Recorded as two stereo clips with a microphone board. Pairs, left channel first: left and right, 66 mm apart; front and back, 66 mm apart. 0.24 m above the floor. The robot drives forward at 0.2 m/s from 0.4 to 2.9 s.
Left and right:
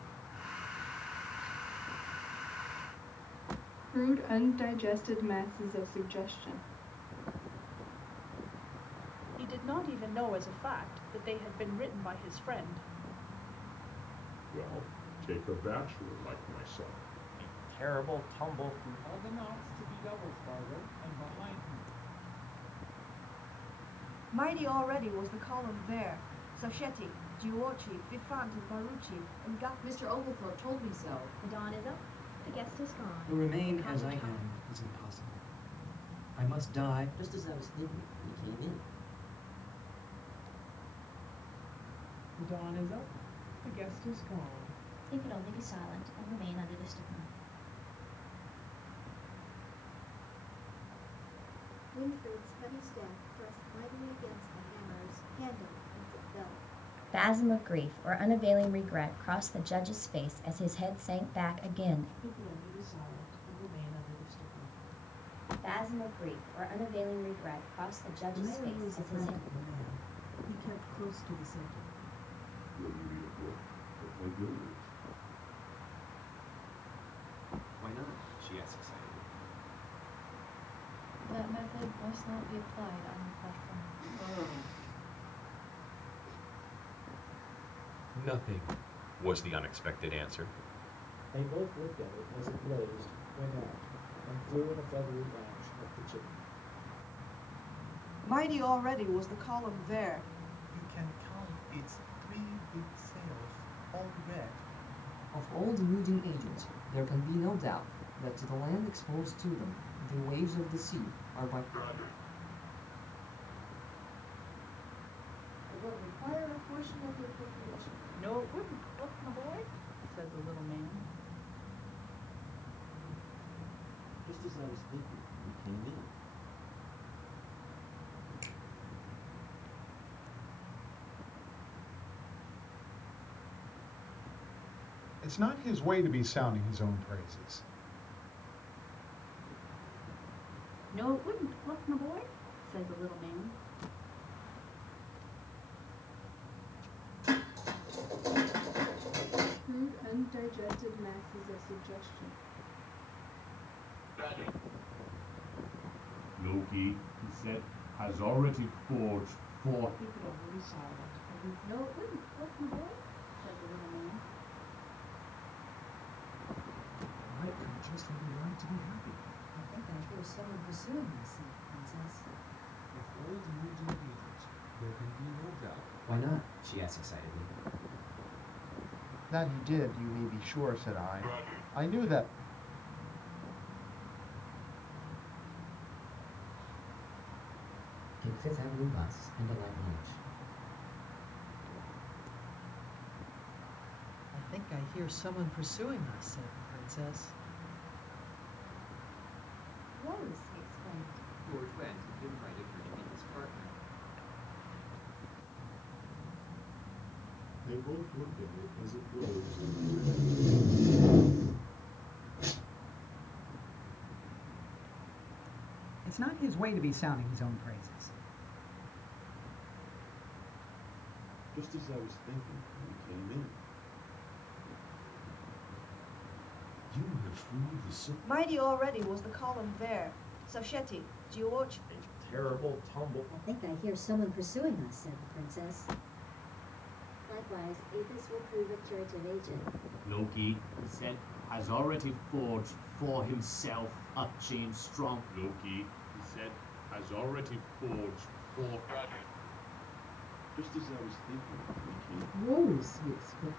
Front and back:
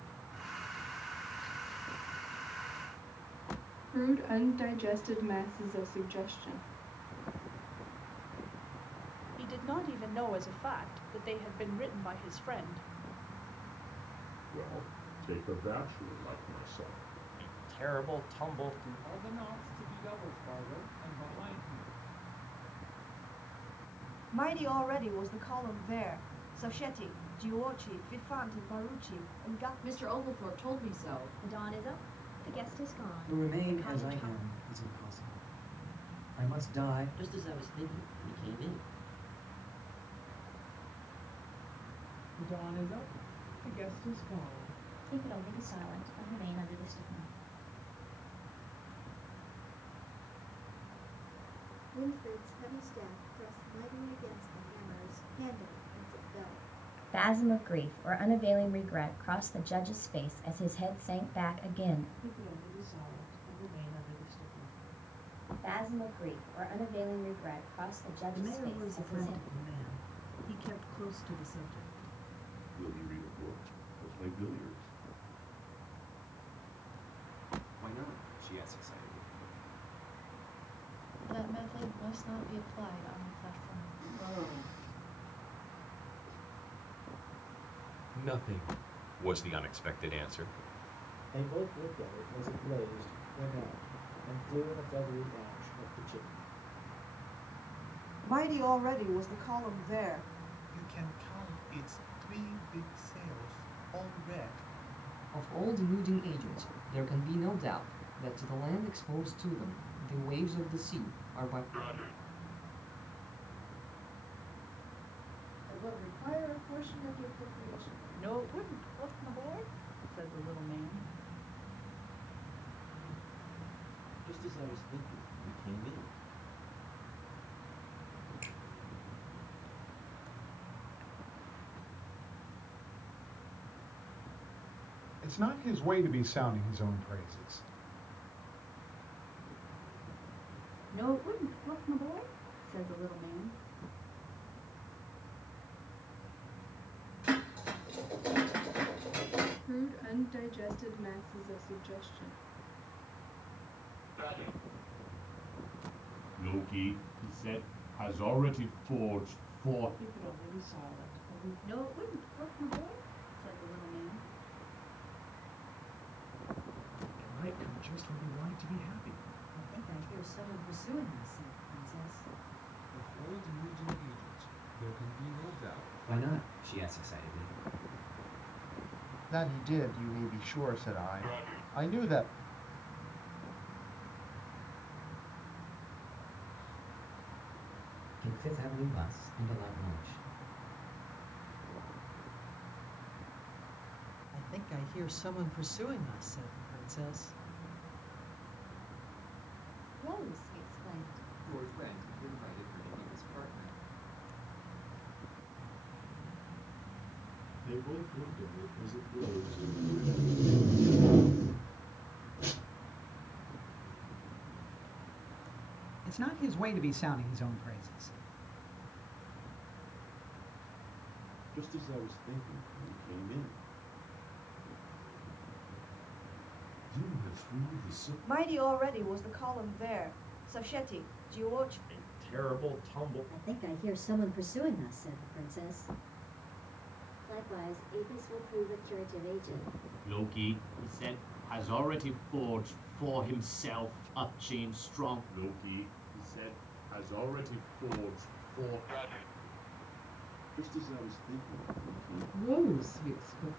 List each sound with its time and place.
3.9 s a woman speaking: 140° left, 1.6 m
9.4 s a woman speaking: 115° right, 0.9 m
14.5 s a man speaking: 175° right, 2.5 m
17.4 s a man speaking: 75° left, 1.0 m
19.0 s a man speaking: 140° left, 1.8 m
24.3 s a woman speaking: 50° right, 1.1 m
29.8 s a woman speaking: 110° right, 2.5 m
31.4 s a woman speaking: 55° left, 1.2 m
33.3 s a man speaking: 175° right, 2.5 m
37.2 s a man speaking: 110° left, 2.5 m
42.4 s a woman speaking: 35° right, 1.5 m
45.1 s a woman speaking: 175° right, 1.8 m
51.9 s a woman speaking: 150° left, 2.5 m
57.1 s a woman speaking: 25° right, 1.1 m
62.2 s a woman speaking: 140° left, 1.8 m
65.6 s a woman speaking: 165° right, 1.5 m
68.3 s a woman speaking: 95° left, 2.5 m
72.8 s a man speaking: 100° right, 3.5 m
77.8 s a man speaking: 145° right, 1.8 m
81.2 s a woman speaking: 110° right, 1.4 m
84.0 s a cough: straight behind, 2.5 m
88.2 s a man speaking: 130° right, 1.1 m
91.3 s a man speaking: 125° right, 4 m
98.2 s a woman speaking: 175° left, 1.7 m
100.7 s a man speaking: 105° right, 1.4 m
105.3 s a man speaking: 110° left, 2 m
111.7 s a man speaking: 95° left, 2.5 m
115.7 s a woman speaking: 130° right, 4 m
118.2 s a woman speaking: 145° right, 1.0 m
124.2 s a man speaking: 100° right, 2.5 m
128.4 s a finger snap: 120° right, 4.5 m
135.2 s a man speaking: 170° left, 1.4 m
140.9 s a woman speaking: 165° right, 2.5 m
147.2 s dishes clattering: 110° right, 3 m
149.7 s a woman speaking: 90° right, 3 m
154.2 s a man speaking: 140° right, 2.5 m
156.4 s a man speaking: 85° right, 2.0 m
160.0 s a woman speaking: 145° left, 1.5 m
161.6 s a woman speaking: 95° right, 3 m
167.2 s a man speaking: 110° left, 2.0 m
169.5 s a woman speaking: 120° right, 5 m
172.9 s a man speaking: 100° right, 4 m
176.1 s a man speaking: 120° right, 5 m
179.3 s a man speaking: 55° right, 1.0 m
181.2 s a man speaking: 120° right, 1.9 m
188.2 s a man speaking: 120° right, 5 m
194.3 s a woman speaking: 125° right, 0.9 m
199.9 s a woman speaking: 105° right, 1.2 m
201.5 s a woman speaking: 160° right, 3 m
207.7 s a man speaking: 105° left, 2.5 m
209.2 s tape being pulled: 130° right, 4 m
216.1 s a man speaking: 70° left, 1.1 m
221.5 s a man speaking: 125° right, 4 m
226.9 s a man speaking: straight behind, 3.5 m
228.2 s a woman speaking: 155° left, 1.4 m
231.9 s a man speaking: 95° left, 2 m
233.3 s a woman speaking: 125° right, 3.5 m
237.3 s a woman speaking: 125° right, 4 m
240.1 s a man speaking: 105° left, 2.5 m
245.3 s a man speaking: 170° right, 2.5 m
248.9 s a man speaking: 70° left, 1.0 m
250.6 s a man speaking: 160° left, 3.5 m
252.3 s a woman speaking: 80° right, 2 m